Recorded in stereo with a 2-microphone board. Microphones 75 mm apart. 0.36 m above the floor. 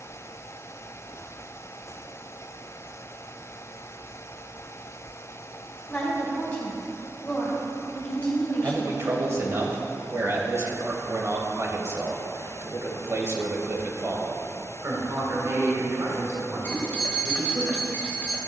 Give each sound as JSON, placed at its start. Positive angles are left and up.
{"t": 5.9, "sound": "a woman speaking", "side_deg": 20, "distance_m": 2.5}
{"t": 8.6, "sound": "a man speaking", "side_deg": -40, "distance_m": 1.4}
{"t": 14.8, "sound": "a man speaking", "side_deg": -45, "distance_m": 1.6}
{"t": 16.6, "sound": "keys jangling", "side_deg": 25, "distance_m": 1.1}